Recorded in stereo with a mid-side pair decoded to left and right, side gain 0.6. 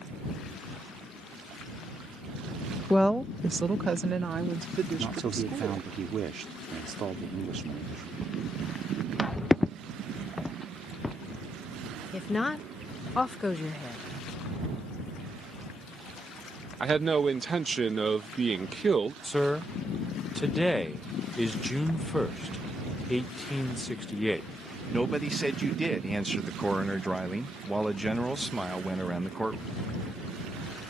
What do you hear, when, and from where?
2.9 s a woman speaking: 10° left; by 6.0 s 45° right
5.0 s a man speaking: 45° right
8.2 s footsteps: 15° left
12.1 s a woman speaking: 20° left
16.8 s a man speaking: 25° right
19.2 s a man speaking: 5° left
24.9 s a man speaking: 5° right